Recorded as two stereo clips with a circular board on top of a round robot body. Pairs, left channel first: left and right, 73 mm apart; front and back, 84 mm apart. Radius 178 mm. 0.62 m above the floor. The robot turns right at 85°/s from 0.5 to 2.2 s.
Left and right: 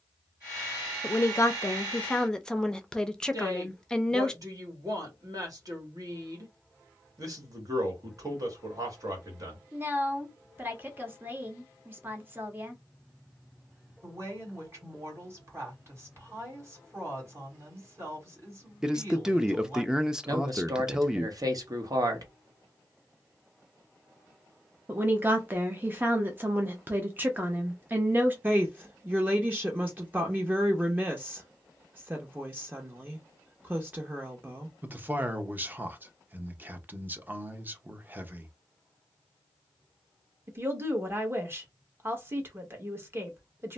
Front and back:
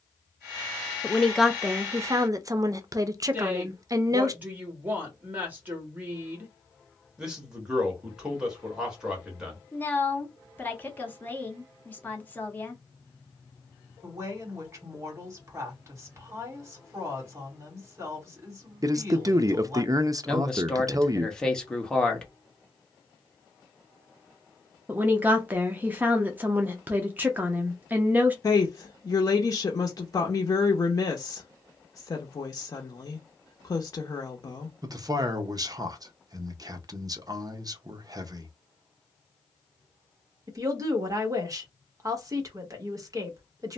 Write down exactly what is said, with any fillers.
But when he got there, he found that someone had played a trick Dave, on him, and no... What do you want, Master Reed? This is the girl who told us what Ostrog had done. No, but I could go sleighing, responded Sylvia. The way in which mortals practice pious frauds on themselves is It is the duty of the earnest Nova author started, to tell you. And her face grew hard. But when he got there, he found that someone had played a trick on him, and no... Faith, your ladyship must have thought me very remiss, said a voice suddenly, close to her elbow. But the fire was hot, and the captain's eyes were heavy. If you'll do what I wish, I'll see to it that you escape, that you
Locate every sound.
1.0 s a woman speaking: 65° left, 0.6 m; by 4.3 s 165° left, 0.6 m
3.3 s a woman speaking: 115° right, 1.6 m
7.2 s a man speaking: 100° right, 1.5 m
9.7 s a woman speaking: 50° right, 1.2 m
14.0 s a woman speaking: 130° right, 1.9 m
18.8 s a man speaking: 170° right, 0.6 m
20.3 s a man speaking: 80° right, 1.1 m
24.9 s a woman speaking: 130° right, 0.8 m
28.4 s a woman speaking: 30° right, 0.8 m
34.8 s a man speaking: 150° right, 0.8 m
40.5 s a woman speaking: 140° right, 1.2 m